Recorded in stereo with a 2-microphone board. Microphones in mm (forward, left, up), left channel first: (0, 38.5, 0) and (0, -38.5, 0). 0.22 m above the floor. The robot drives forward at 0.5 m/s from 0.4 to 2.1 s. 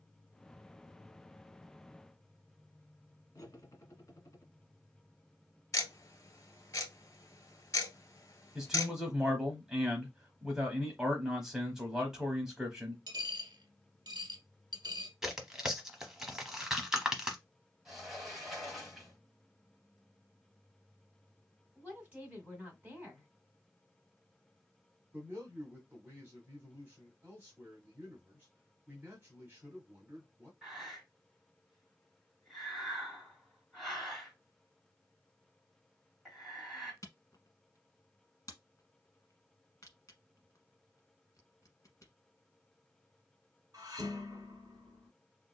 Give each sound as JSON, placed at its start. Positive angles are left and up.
{"t": 3.4, "sound": "cutlery clinking", "side_deg": 40, "distance_m": 0.9}
{"t": 5.7, "sound": "ticking", "side_deg": 45, "distance_m": 0.8}
{"t": 8.6, "sound": "a man speaking", "side_deg": -10, "distance_m": 1.0}
{"t": 13.1, "sound": "a dropped coin", "side_deg": -65, "distance_m": 1.6}
{"t": 15.2, "sound": "tearing paper", "side_deg": -5, "distance_m": 0.9}
{"t": 17.9, "sound": "a sliding door", "side_deg": -5, "distance_m": 1.5}
{"t": 21.8, "sound": "a woman speaking", "side_deg": -20, "distance_m": 1.6}
{"t": 25.1, "sound": "a man speaking", "side_deg": -25, "distance_m": 1.2}
{"t": 30.6, "sound": "breathing", "side_deg": -10, "distance_m": 2.5}
{"t": 37.0, "sound": "a camera shutter", "side_deg": 45, "distance_m": 1.1}
{"t": 43.7, "sound": "dishes clattering", "side_deg": -45, "distance_m": 1.8}